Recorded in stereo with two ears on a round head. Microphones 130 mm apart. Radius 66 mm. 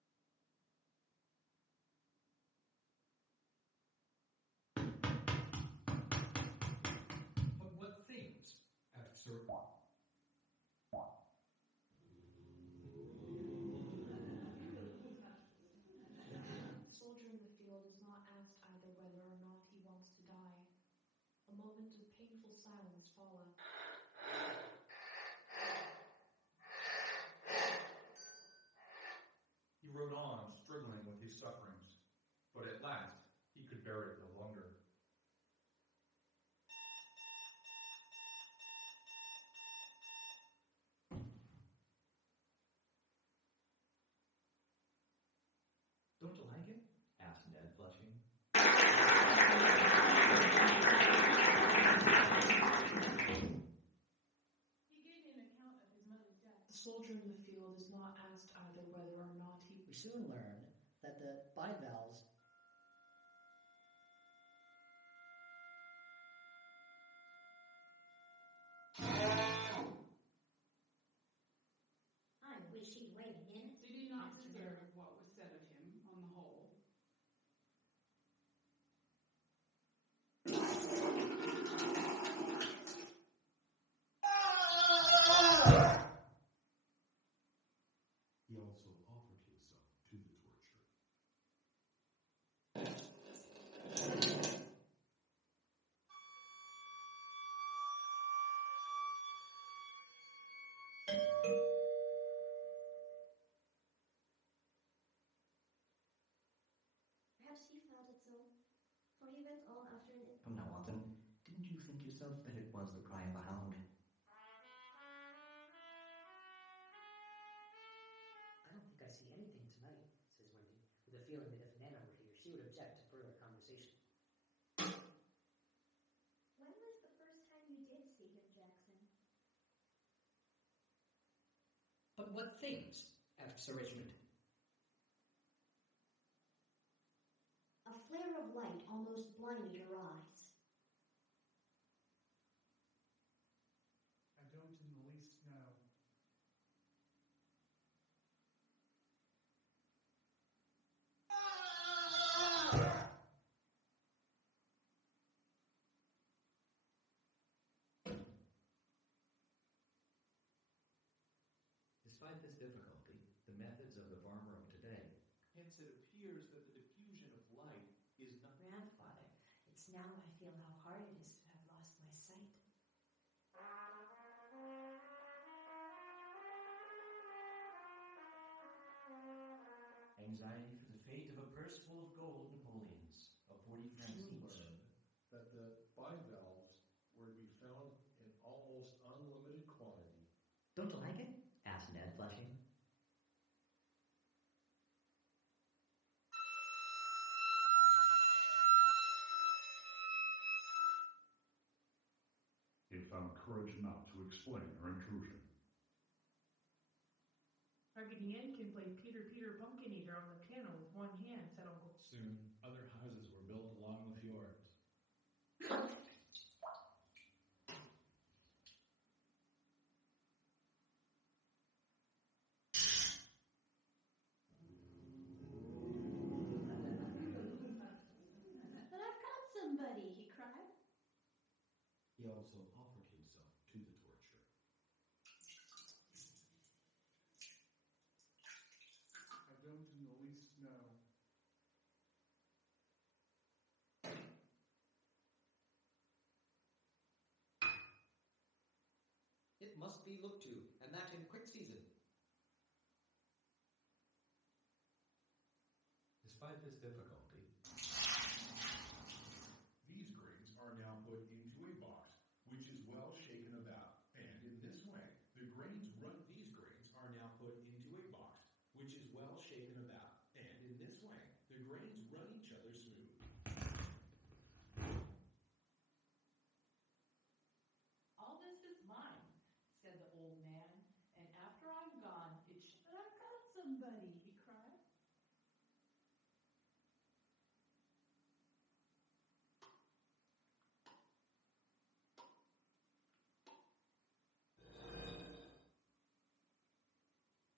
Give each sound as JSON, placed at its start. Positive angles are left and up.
{"t": 4.8, "sound": "hammering", "side_deg": 10, "distance_m": 0.6}
{"t": 7.6, "sound": "a man speaking", "side_deg": 15, "distance_m": 1.9}
{"t": 9.5, "sound": "dripping", "side_deg": -65, "distance_m": 0.7}
{"t": 11.9, "sound": "laughter", "side_deg": -50, "distance_m": 0.8}
{"t": 16.8, "sound": "a woman speaking", "side_deg": 10, "distance_m": 1.4}
{"t": 23.6, "sound": "breathing", "side_deg": -60, "distance_m": 0.8}
{"t": 24.9, "sound": "breathing", "side_deg": 55, "distance_m": 0.6}
{"t": 28.1, "sound": "a bell", "side_deg": -45, "distance_m": 0.8}
{"t": 29.8, "sound": "a man speaking", "side_deg": 60, "distance_m": 1.4}
{"t": 36.7, "sound": "an alarm clock", "side_deg": 25, "distance_m": 1.2}
{"t": 41.1, "sound": "an explosion", "side_deg": 15, "distance_m": 1.6}
{"t": 46.2, "sound": "a man speaking", "side_deg": 40, "distance_m": 1.1}
{"t": 48.5, "sound": "a clap", "side_deg": 45, "distance_m": 0.5}
{"t": 54.9, "sound": "a woman speaking", "side_deg": 10, "distance_m": 1.5}
{"t": 56.7, "sound": "a woman speaking", "side_deg": 55, "distance_m": 1.3}
{"t": 59.9, "sound": "a man speaking", "side_deg": -50, "distance_m": 0.5}
{"t": 62.4, "sound": "a flute", "side_deg": 5, "distance_m": 1.6}
{"t": 68.9, "sound": "a drill", "side_deg": 35, "distance_m": 1.5}
{"t": 72.4, "sound": "a woman speaking", "side_deg": 45, "distance_m": 1.5}
{"t": 73.8, "sound": "a woman speaking", "side_deg": 10, "distance_m": 1.4}
{"t": 80.5, "sound": "a splash", "side_deg": 20, "distance_m": 1.4}
{"t": 84.2, "sound": "a scream", "side_deg": 60, "distance_m": 1.5}
{"t": 88.5, "sound": "a man speaking", "side_deg": 25, "distance_m": 1.8}
{"t": 92.8, "sound": "dripping", "side_deg": -25, "distance_m": 0.7}
{"t": 96.1, "sound": "a flute", "side_deg": 0, "distance_m": 1.5}
{"t": 101.1, "sound": "a doorbell", "side_deg": -10, "distance_m": 1.1}
{"t": 107.4, "sound": "a woman speaking", "side_deg": -70, "distance_m": 0.6}
{"t": 110.4, "sound": "a man speaking", "side_deg": 5, "distance_m": 0.9}
{"t": 114.3, "sound": "a trumpet", "side_deg": 15, "distance_m": 1.9}
{"t": 118.6, "sound": "a man speaking", "side_deg": 20, "distance_m": 0.5}
{"t": 124.8, "sound": "a snare drum", "side_deg": 15, "distance_m": 1.7}
{"t": 126.6, "sound": "a woman speaking", "side_deg": 60, "distance_m": 1.9}
{"t": 132.2, "sound": "a man speaking", "side_deg": 40, "distance_m": 0.6}
{"t": 137.8, "sound": "a woman speaking", "side_deg": 55, "distance_m": 1.1}
{"t": 144.4, "sound": "a man speaking", "side_deg": 55, "distance_m": 1.7}
{"t": 151.3, "sound": "a scream", "side_deg": -80, "distance_m": 0.7}
{"t": 158.1, "sound": "a thud", "side_deg": 30, "distance_m": 1.6}
{"t": 162.0, "sound": "a man speaking", "side_deg": 55, "distance_m": 0.5}
{"t": 165.5, "sound": "a man speaking", "side_deg": 35, "distance_m": 0.7}
{"t": 168.6, "sound": "a woman speaking", "side_deg": 55, "distance_m": 1.6}
{"t": 173.5, "sound": "a trumpet", "side_deg": -25, "distance_m": 1.6}
{"t": 180.2, "sound": "a man speaking", "side_deg": -70, "distance_m": 1.2}
{"t": 183.9, "sound": "a man speaking", "side_deg": 15, "distance_m": 1.0}
{"t": 190.8, "sound": "a man speaking", "side_deg": 60, "distance_m": 0.5}
{"t": 196.3, "sound": "a flute", "side_deg": 5, "distance_m": 1.1}
{"t": 202.9, "sound": "a man speaking", "side_deg": 10, "distance_m": 1.1}
{"t": 207.9, "sound": "a woman speaking", "side_deg": 15, "distance_m": 1.9}
{"t": 212.0, "sound": "a man speaking", "side_deg": -55, "distance_m": 0.9}
{"t": 215.6, "sound": "a splash", "side_deg": -15, "distance_m": 1.4}
{"t": 217.7, "sound": "a snare drum", "side_deg": 10, "distance_m": 1.2}
{"t": 222.7, "sound": "snoring", "side_deg": -55, "distance_m": 0.8}
{"t": 224.5, "sound": "laughter", "side_deg": 20, "distance_m": 1.2}
{"t": 228.9, "sound": "a woman speaking", "side_deg": 0, "distance_m": 0.5}
{"t": 232.2, "sound": "a man speaking", "side_deg": -45, "distance_m": 0.9}
{"t": 235.2, "sound": "dripping", "side_deg": -20, "distance_m": 0.9}
{"t": 239.5, "sound": "a man speaking", "side_deg": 55, "distance_m": 1.5}
{"t": 244.0, "sound": "a thud", "side_deg": -50, "distance_m": 1.6}
{"t": 247.6, "sound": "a piano", "side_deg": -30, "distance_m": 0.5}
{"t": 249.6, "sound": "a man speaking", "side_deg": 40, "distance_m": 0.6}
{"t": 256.2, "sound": "a man speaking", "side_deg": -5, "distance_m": 0.8}
{"t": 257.6, "sound": "a splash", "side_deg": -20, "distance_m": 1.1}
{"t": 259.8, "sound": "a man speaking", "side_deg": 60, "distance_m": 1.0}
{"t": 266.2, "sound": "a man speaking", "side_deg": 50, "distance_m": 0.7}
{"t": 273.2, "sound": "a zipper", "side_deg": -15, "distance_m": 0.6}
{"t": 278.2, "sound": "a woman speaking", "side_deg": -50, "distance_m": 1.2}
{"t": 282.8, "sound": "a woman speaking", "side_deg": 15, "distance_m": 1.1}
{"t": 289.6, "sound": "a pop", "side_deg": 0, "distance_m": 0.6}
{"t": 294.6, "sound": "a whoosh", "side_deg": 45, "distance_m": 1.7}